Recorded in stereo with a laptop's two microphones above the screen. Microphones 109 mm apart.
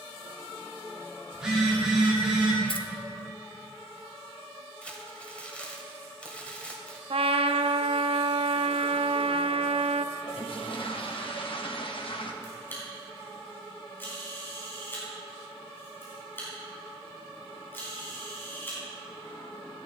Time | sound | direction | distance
1.3 | a phone buzzing | 10° right (ahead or behind) | 3 m
2.7 | keys jangling | 55° left (ahead or behind) | 1.0 m
4.8 | crumpling | 10° left (ahead or behind) | 1.9 m
7.1 | a trumpet | 65° right (ahead or behind) | 0.5 m
10.2 | a toilet flushing | 55° left (ahead or behind) | 1.3 m
12.4 | a camera shutter | 20° left (ahead or behind) | 3.5 m